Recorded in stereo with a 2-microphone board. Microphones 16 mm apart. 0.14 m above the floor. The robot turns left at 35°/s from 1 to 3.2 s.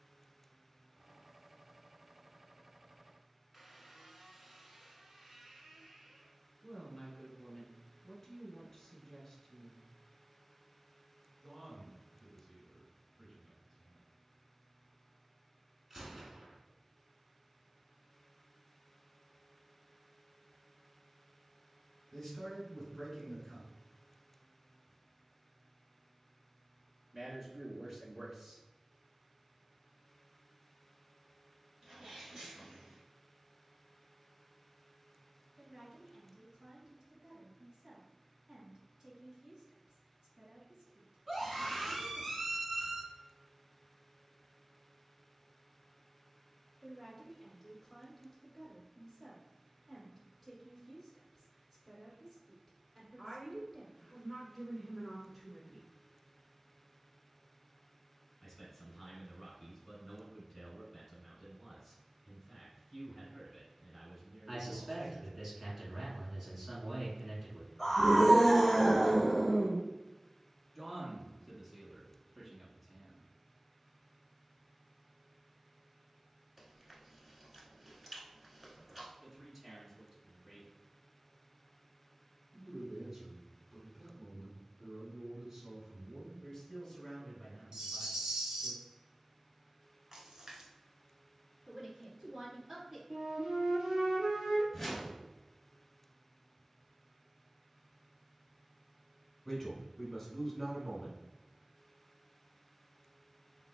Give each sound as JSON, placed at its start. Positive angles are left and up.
{"t": 3.5, "sound": "a squeak", "side_deg": -20, "distance_m": 1.2}
{"t": 6.6, "sound": "a woman speaking", "side_deg": 25, "distance_m": 1.1}
{"t": 11.4, "sound": "a man speaking", "side_deg": 10, "distance_m": 1.5}
{"t": 15.9, "sound": "a gunshot", "side_deg": -25, "distance_m": 0.8}
{"t": 22.1, "sound": "a man speaking", "side_deg": 15, "distance_m": 1.7}
{"t": 27.1, "sound": "a man speaking", "side_deg": -25, "distance_m": 1.2}
{"t": 31.8, "sound": "a sneeze", "side_deg": -45, "distance_m": 2.0}
{"t": 35.6, "sound": "a woman speaking", "side_deg": -50, "distance_m": 1.9}
{"t": 41.3, "sound": "a scream", "side_deg": -25, "distance_m": 1.8}
{"t": 46.8, "sound": "a woman speaking", "side_deg": 0, "distance_m": 1.0}
{"t": 53.2, "sound": "a woman speaking", "side_deg": 5, "distance_m": 1.3}
{"t": 58.4, "sound": "a man speaking", "side_deg": 0, "distance_m": 1.7}
{"t": 64.5, "sound": "a man speaking", "side_deg": -20, "distance_m": 1.5}
{"t": 67.8, "sound": "a scream", "side_deg": 10, "distance_m": 1.8}
{"t": 70.8, "sound": "a man speaking", "side_deg": -15, "distance_m": 1.0}
{"t": 76.6, "sound": "chewing", "side_deg": -15, "distance_m": 1.0}
{"t": 79.2, "sound": "a man speaking", "side_deg": -25, "distance_m": 1.4}
{"t": 82.5, "sound": "a man speaking", "side_deg": -25, "distance_m": 1.2}
{"t": 86.4, "sound": "a man speaking", "side_deg": 20, "distance_m": 1.7}
{"t": 87.7, "sound": "a rattle", "side_deg": -50, "distance_m": 0.8}
{"t": 90.1, "sound": "a splash", "side_deg": -40, "distance_m": 0.8}
{"t": 91.7, "sound": "a woman speaking", "side_deg": -40, "distance_m": 1.9}
{"t": 93.1, "sound": "a flute", "side_deg": -65, "distance_m": 1.6}
{"t": 94.7, "sound": "a whoosh", "side_deg": 10, "distance_m": 1.5}
{"t": 99.5, "sound": "a man speaking", "side_deg": 20, "distance_m": 1.1}